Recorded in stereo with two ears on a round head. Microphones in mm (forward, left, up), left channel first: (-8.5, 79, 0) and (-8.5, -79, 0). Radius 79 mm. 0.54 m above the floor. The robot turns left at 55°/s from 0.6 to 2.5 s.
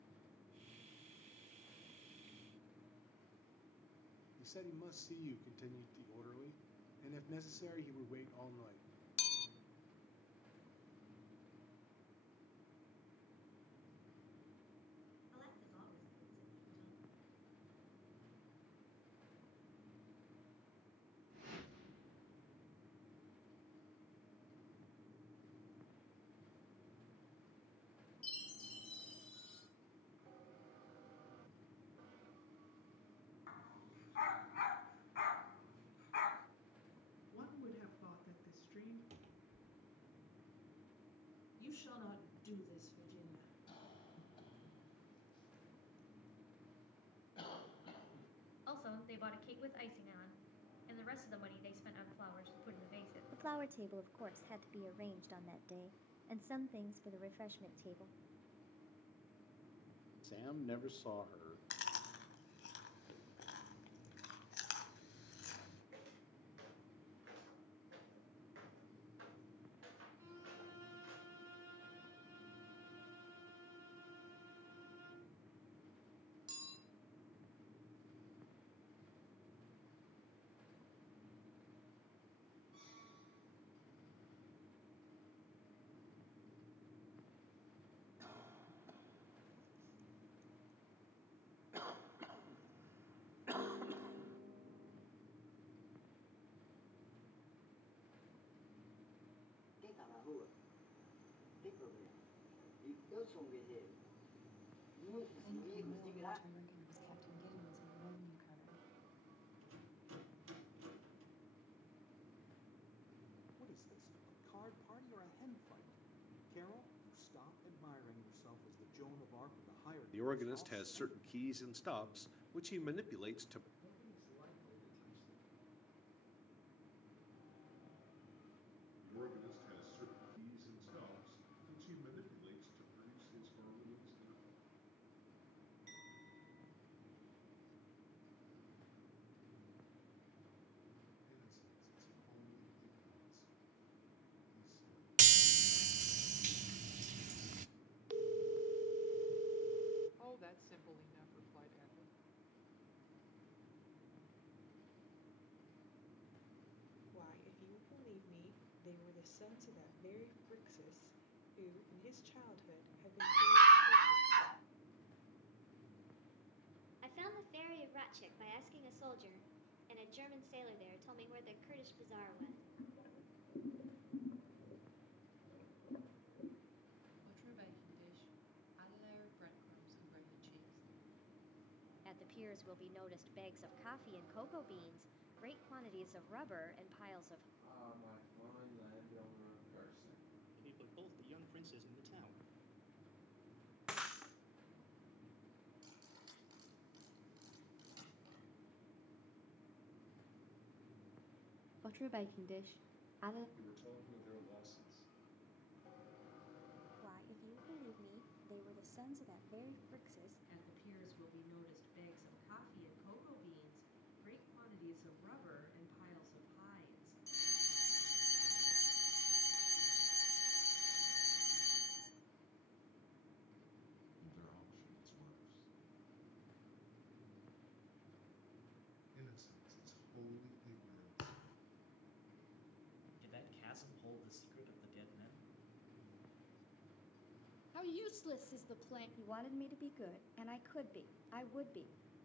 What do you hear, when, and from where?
4.4 s a man speaking: 15° left (ahead or behind), 1.1 m
9.2 s a bell: 35° left (ahead or behind), 0.6 m
15.3 s a woman speaking: centre (ahead or behind), 7.5 m
21.3 s a whoosh: 50° right (ahead or behind), 9 m
28.2 s a chime: 5° left (ahead or behind), 6.5 m
33.5 s a dog barking: 60° left (ahead or behind), 1.4 m
37.3 s a woman speaking: 70° left (ahead or behind), 4.5 m
39.1 s a cupboard door: 40° right (ahead or behind), 0.9 m
41.6 s a woman speaking: 15° left (ahead or behind), 5 m
43.7 s a cough: 25° left (ahead or behind), 4 m
48.7 s a woman speaking: 60° left (ahead or behind), 2.5 m
53.3 s a woman speaking: 10° right (ahead or behind), 0.6 m
60.2 s a man speaking: 25° left (ahead or behind), 1.0 m
61.7 s chewing: 60° left (ahead or behind), 1.9 m
65.9 s footsteps: 60° right (ahead or behind), 7 m; by 71.2 s 85° right, 6.5 m
70.2 s a violin: 15° right (ahead or behind), 6.5 m
76.5 s a bell: 25° right (ahead or behind), 4 m
82.7 s a squeak: 30° right (ahead or behind), 9 m
88.2 s a cough: 15° right (ahead or behind), 1.2 m
93.5 s a piano: 45° right (ahead or behind), 2.5 m
99.8 s a man speaking: 5° left (ahead or behind), 1.6 m
105.4 s a woman speaking: 20° left (ahead or behind), 3 m
109.6 s a rattle: 85° right, 5.5 m
113.6 s a man speaking: 20° left (ahead or behind), 0.9 m
120.1 s a man speaking: centre (ahead or behind), 0.8 m
123.8 s a man speaking: 10° left (ahead or behind), 7.5 m
129.0 s a man speaking: 80° right, 5.5 m
135.9 s a clink: 45° right (ahead or behind), 5 m
141.3 s a man speaking: 15° left (ahead or behind), 3.5 m
145.2 s a chime: 45° right (ahead or behind), 0.5 m
148.1 s a phone ringing: 45° right (ahead or behind), 0.5 m
150.2 s a woman speaking: 10° left (ahead or behind), 1.2 m
157.1 s a woman speaking: 40° left (ahead or behind), 1.6 m
163.2 s a scream: 60° right (ahead or behind), 2.5 m
167.0 s a woman speaking: 40° right (ahead or behind), 2.0 m
172.4 s boiling: 45° left (ahead or behind), 1.8 m
177.2 s a woman speaking: 75° right (ahead or behind), 2.5 m
182.1 s a woman speaking: 5° right (ahead or behind), 0.7 m
187.6 s a man speaking: 40° right (ahead or behind), 6.5 m
190.6 s a man speaking: 35° right (ahead or behind), 1.3 m
193.9 s breaking glass: 5° right (ahead or behind), 1.6 m
195.8 s cutlery clinking: 25° right (ahead or behind), 6.5 m
201.8 s a woman speaking: 10° right (ahead or behind), 0.6 m
203.6 s a man speaking: centre (ahead or behind), 9 m
207.0 s a woman speaking: 20° right (ahead or behind), 0.9 m
210.5 s a woman speaking: 75° left (ahead or behind), 4 m
217.3 s a fire alarm: 20° left (ahead or behind), 2.0 m
224.2 s a man speaking: 30° left (ahead or behind), 4 m
229.1 s a man speaking: 75° right (ahead or behind), 3.5 m
231.2 s a thud: 85° left, 1.6 m
233.2 s a man speaking: 70° left (ahead or behind), 3 m
237.7 s a woman speaking: 30° left (ahead or behind), 0.9 m
239.2 s a woman speaking: 10° left (ahead or behind), 0.9 m